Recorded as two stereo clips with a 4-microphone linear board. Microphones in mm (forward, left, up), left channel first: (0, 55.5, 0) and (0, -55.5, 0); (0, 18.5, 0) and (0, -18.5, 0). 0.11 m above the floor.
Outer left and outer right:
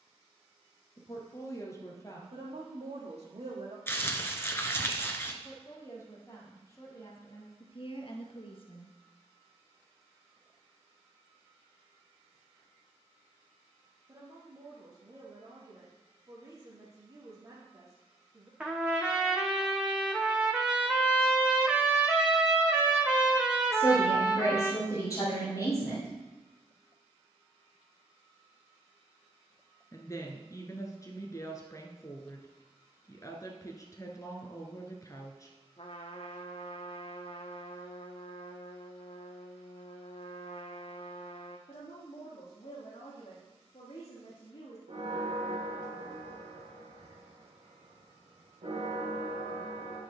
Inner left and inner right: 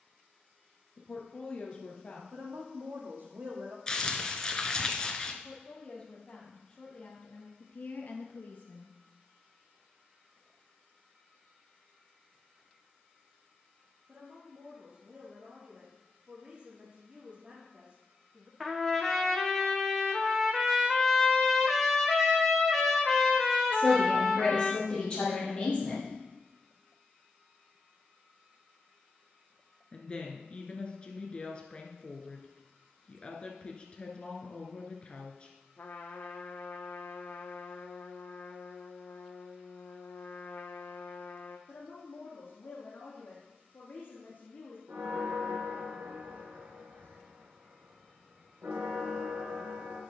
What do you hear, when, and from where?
1.0 s a woman speaking: 30° left (ahead or behind), 3 m
2.3 s a woman speaking: 70° right (ahead or behind), 4.5 m
3.9 s crumpling: 20° left (ahead or behind), 1.6 m
5.3 s a woman speaking: 25° left (ahead or behind), 3 m
7.6 s a woman speaking: 55° left (ahead or behind), 2 m
14.1 s a woman speaking: 30° right (ahead or behind), 2.5 m
18.6 s a trumpet: 10° right (ahead or behind), 1.7 m
23.7 s a woman speaking: 30° left (ahead or behind), 3.5 m
29.9 s a woman speaking: 30° left (ahead or behind), 1.5 m
35.8 s a trumpet: 60° left (ahead or behind), 1.4 m
41.7 s a woman speaking: 55° left (ahead or behind), 4 m
44.9 s a bell: 70° right (ahead or behind), 4 m